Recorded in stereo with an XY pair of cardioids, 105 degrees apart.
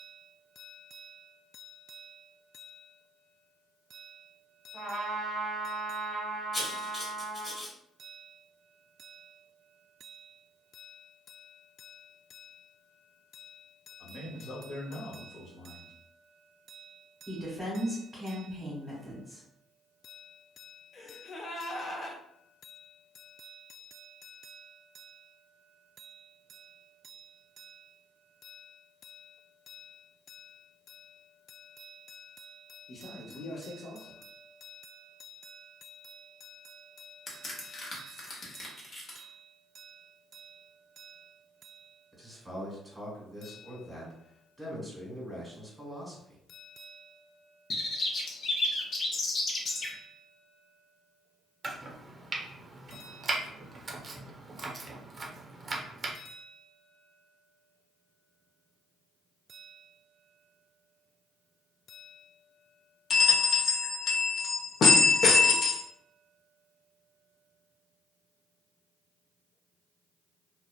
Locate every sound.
4.7 s a trumpet: 30° right, 0.7 m
6.5 s writing: 25° left, 1.2 m
14.0 s a man speaking: 70° left, 0.9 m
17.3 s a woman speaking: straight ahead, 1.2 m
20.9 s a gasp: 40° left, 0.5 m
32.9 s a man speaking: 45° left, 0.7 m
37.3 s a crack: 40° left, 0.9 m
42.1 s a man speaking: 5° right, 1.2 m
47.7 s a bird: 45° left, 0.6 m
51.6 s chopping: 35° right, 0.5 m
63.1 s a bell: 60° left, 0.5 m